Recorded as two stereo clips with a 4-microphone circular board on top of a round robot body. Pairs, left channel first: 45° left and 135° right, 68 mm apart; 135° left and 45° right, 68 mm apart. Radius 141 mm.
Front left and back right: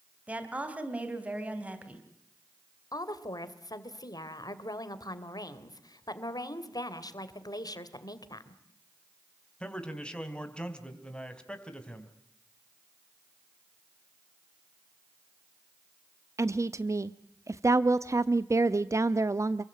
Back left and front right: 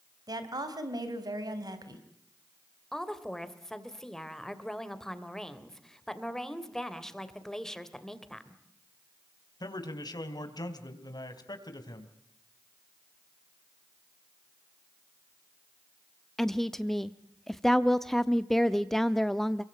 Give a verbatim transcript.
That often made her very unhappy. All the forests of the Sierra are growing upon moraines, but moraines vanish like the glaciers that make them. Pemberton is showing more judgment than I expected of him. And he to me, if thou wilt have me bear thee down there along the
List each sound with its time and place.
0.3 s a woman speaking: 65° right, 4 m
2.9 s a woman speaking: 50° left, 3 m
9.6 s a man speaking: 120° left, 3.5 m
16.4 s a woman speaking: 140° right, 0.9 m